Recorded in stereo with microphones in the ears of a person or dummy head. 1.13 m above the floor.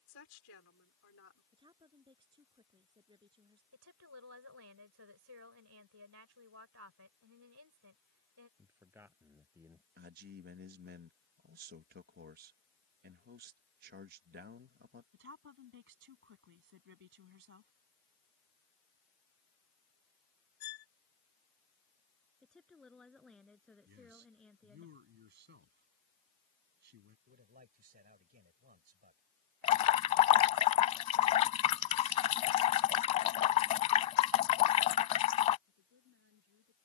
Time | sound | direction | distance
0.1 | a woman speaking | 80° left | ?
1.5 | a woman speaking | 25° right (ahead or behind) | ?
3.7 | a woman speaking | 70° right (ahead or behind) | ?
8.6 | a man speaking | 15° right (ahead or behind) | ?
10.0 | a man speaking | 55° right (ahead or behind) | ?
15.1 | a woman speaking | 70° right (ahead or behind) | ?
20.6 | a violin | 85° left | ?
22.4 | a woman speaking | 5° left (ahead or behind) | ?
23.9 | a man speaking | 60° right (ahead or behind) | ?
27.3 | a man speaking | 50° right (ahead or behind) | ?
29.6 | dripping | 35° left (ahead or behind) | ?
35.7 | a woman speaking | 65° right (ahead or behind) | ?